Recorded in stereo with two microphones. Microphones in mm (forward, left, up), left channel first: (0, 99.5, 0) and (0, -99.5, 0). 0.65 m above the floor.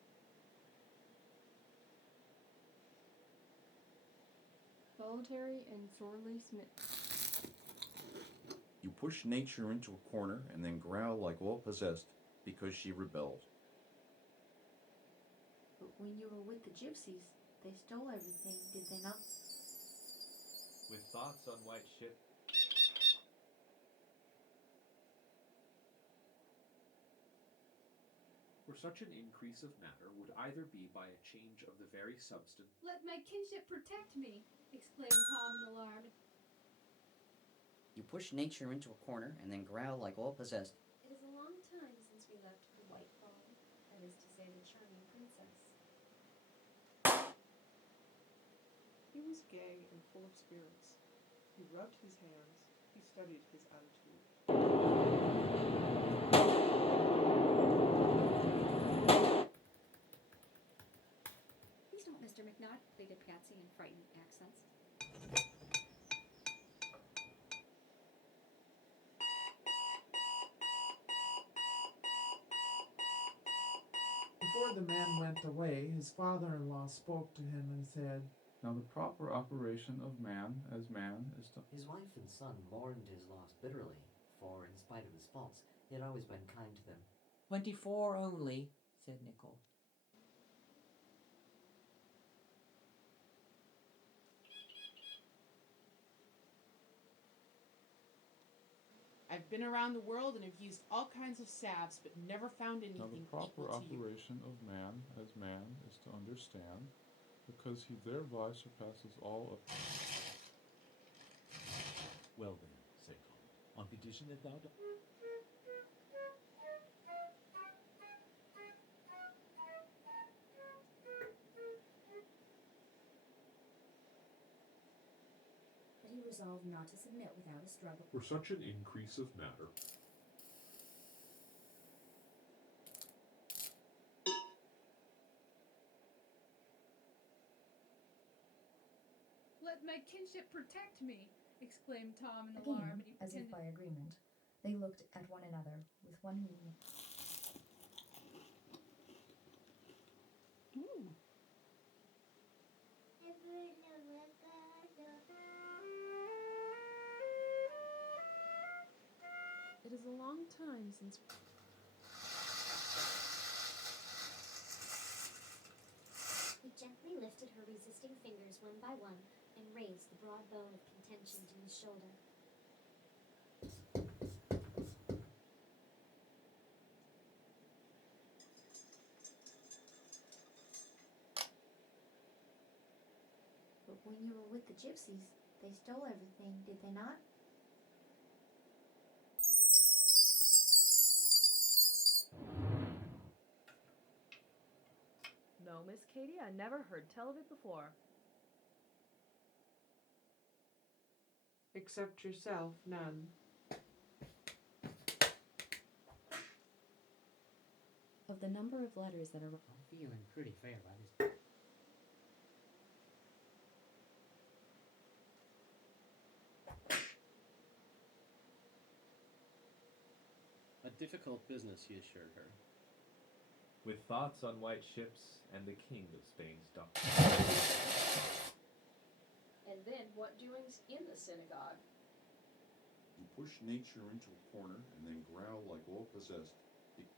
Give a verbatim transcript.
Solitary and sorely smitten. You push nature into a corner and then growl like all possessed because she rebelled. But when you were with the gypsies, they stole everything, did they not? With thoughts on White Ship. For such an increase of matter would either be by a change of the very substance. Let my kinship protect me, exclaimed Tom in alarm. You push nature into a corner and then growl like all possessed. It is a long time since we left the White Ball, that is to say the charming princess. He was gay and full of spirits. He rubbed his hands. He studied his attitude. Please don't, Mister McNaught, pleaded Patsy in frightened accents. Before the man went away, his father-in-law spoke to him and said, Now the proper operation of man as man is to... His wife and son mourned his loss bitterly, for in spite of his faults, he had always been kind to them. Twenty-four only, said Nicol. I've been around the world and have used all kinds of salves, but never found anything equal to you. Now the proper operation of man as man is to understand, because he thereby surpasses all of... Well then, said Tom, on condition that thou... But he resolved not to submit without a struggle. For such an increase of matter... Let my kinship protect me, exclaimed Tom in alarm. Again, and he as if by agreement, they looked at one another with one movement. Hmm. It is a long time since... He gently lifted her resisting fingers one by one and raised the broad bone of contention to his shoulder. But when you were with the gypsies, they stole everything, did they not? No, Miss Katie, I never heard tell of it before. Except yourself, none. Of the number of letters that are... I'm feeling pretty fair by this. A difficult business, he assured her. With thoughts on white ships and the king of Spain's doctor. And then what doings in the synagogue? You push nature into a corner and then growl like all possessed.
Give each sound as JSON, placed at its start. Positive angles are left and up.
{"t": 5.0, "sound": "a woman speaking", "side_deg": -30, "distance_m": 1.2}
{"t": 6.8, "sound": "chewing", "side_deg": -55, "distance_m": 0.5}
{"t": 8.8, "sound": "a man speaking", "side_deg": -10, "distance_m": 0.8}
{"t": 15.8, "sound": "a woman speaking", "side_deg": 10, "distance_m": 1.8}
{"t": 18.1, "sound": "a chime", "side_deg": -15, "distance_m": 1.4}
{"t": 20.9, "sound": "a man speaking", "side_deg": 25, "distance_m": 1.0}
{"t": 22.5, "sound": "a bird", "side_deg": -15, "distance_m": 0.6}
{"t": 28.7, "sound": "a man speaking", "side_deg": 45, "distance_m": 1.0}
{"t": 32.8, "sound": "a woman speaking", "side_deg": -40, "distance_m": 1.7}
{"t": 35.1, "sound": "a buzzer", "side_deg": -15, "distance_m": 0.6}
{"t": 38.0, "sound": "a man speaking", "side_deg": 0, "distance_m": 0.9}
{"t": 41.0, "sound": "a woman speaking", "side_deg": 35, "distance_m": 1.7}
{"t": 47.0, "sound": "a clap", "side_deg": -10, "distance_m": 0.6}
{"t": 49.1, "sound": "a woman speaking", "side_deg": 30, "distance_m": 1.1}
{"t": 54.5, "sound": "a gunshot", "side_deg": 30, "distance_m": 0.7}
{"t": 59.5, "sound": "typing on a keyboard", "side_deg": 10, "distance_m": 0.7}
{"t": 61.9, "sound": "a woman speaking", "side_deg": 55, "distance_m": 1.0}
{"t": 65.0, "sound": "a clink", "side_deg": 5, "distance_m": 0.5}
{"t": 69.2, "sound": "an alarm clock", "side_deg": 35, "distance_m": 0.9}
{"t": 74.4, "sound": "a woman speaking", "side_deg": 30, "distance_m": 2.5}
{"t": 78.6, "sound": "a man speaking", "side_deg": 10, "distance_m": 1.2}
{"t": 81.7, "sound": "a man speaking", "side_deg": 25, "distance_m": 2.0}
{"t": 87.5, "sound": "a woman speaking", "side_deg": 25, "distance_m": 0.9}
{"t": 94.4, "sound": "a bird", "side_deg": 25, "distance_m": 2.5}
{"t": 99.3, "sound": "a woman speaking", "side_deg": 35, "distance_m": 0.9}
{"t": 103.0, "sound": "a man speaking", "side_deg": 30, "distance_m": 0.5}
{"t": 109.7, "sound": "tearing paper", "side_deg": -40, "distance_m": 1.6}
{"t": 112.4, "sound": "a man speaking", "side_deg": 25, "distance_m": 0.8}
{"t": 114.8, "sound": "a flute", "side_deg": -45, "distance_m": 0.6}
{"t": 121.2, "sound": "tapping", "side_deg": -50, "distance_m": 1.3}
{"t": 126.0, "sound": "a woman speaking", "side_deg": -40, "distance_m": 1.7}
{"t": 128.1, "sound": "a man speaking", "side_deg": 55, "distance_m": 1.1}
{"t": 129.8, "sound": "a hiss", "side_deg": 45, "distance_m": 0.6}
{"t": 134.3, "sound": "a cowbell", "side_deg": 10, "distance_m": 1.0}
{"t": 139.6, "sound": "a woman speaking", "side_deg": 45, "distance_m": 0.9}
{"t": 142.6, "sound": "a woman speaking", "side_deg": 15, "distance_m": 1.6}
{"t": 146.8, "sound": "chewing", "side_deg": 30, "distance_m": 0.5}
{"t": 153.2, "sound": "singing", "side_deg": -20, "distance_m": 1.9}
{"t": 155.3, "sound": "a flute", "side_deg": 45, "distance_m": 0.8}
{"t": 159.8, "sound": "a woman speaking", "side_deg": 20, "distance_m": 0.6}
{"t": 161.3, "sound": "crumpling", "side_deg": -15, "distance_m": 2.0}
{"t": 166.6, "sound": "a woman speaking", "side_deg": -5, "distance_m": 2.0}
{"t": 171.3, "sound": "cutlery clinking", "side_deg": 0, "distance_m": 1.6}
{"t": 173.6, "sound": "writing", "side_deg": -15, "distance_m": 1.9}
{"t": 178.4, "sound": "cutlery clinking", "side_deg": 5, "distance_m": 1.8}
{"t": 181.4, "sound": "a camera shutter", "side_deg": -30, "distance_m": 0.5}
{"t": 183.9, "sound": "a woman speaking", "side_deg": 15, "distance_m": 1.7}
{"t": 189.4, "sound": "a chime", "side_deg": -80, "distance_m": 0.7}
{"t": 192.3, "sound": "a whoosh", "side_deg": -10, "distance_m": 0.6}
{"t": 193.7, "sound": "chopping", "side_deg": 0, "distance_m": 1.9}
{"t": 195.6, "sound": "a woman speaking", "side_deg": -5, "distance_m": 0.6}
{"t": 201.7, "sound": "a woman speaking", "side_deg": 5, "distance_m": 1.8}
{"t": 203.7, "sound": "a clap", "side_deg": 50, "distance_m": 0.8}
{"t": 206.1, "sound": "a crack", "side_deg": -10, "distance_m": 1.7}
{"t": 208.3, "sound": "a woman speaking", "side_deg": 35, "distance_m": 0.8}
{"t": 209.7, "sound": "a man speaking", "side_deg": 50, "distance_m": 1.1}
{"t": 211.2, "sound": "tapping", "side_deg": -40, "distance_m": 0.9}
{"t": 216.7, "sound": "a crack", "side_deg": 40, "distance_m": 1.0}
{"t": 220.8, "sound": "a man speaking", "side_deg": -50, "distance_m": 0.8}
{"t": 223.8, "sound": "a man speaking", "side_deg": 20, "distance_m": 0.9}
{"t": 226.9, "sound": "a splash", "side_deg": -35, "distance_m": 1.4}
{"t": 229.7, "sound": "a woman speaking", "side_deg": 20, "distance_m": 2.0}
{"t": 233.2, "sound": "a man speaking", "side_deg": 20, "distance_m": 1.3}